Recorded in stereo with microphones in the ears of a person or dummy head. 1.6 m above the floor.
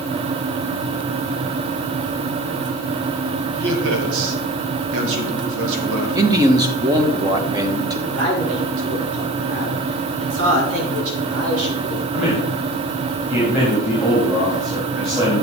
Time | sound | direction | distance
3.5 | a man speaking | 75° right (ahead or behind) | 2.5 m
6.2 | a man speaking | 20° right (ahead or behind) | 1.3 m
8.1 | a man speaking | 70° right (ahead or behind) | 4 m
12.1 | a man speaking | 20° right (ahead or behind) | 4 m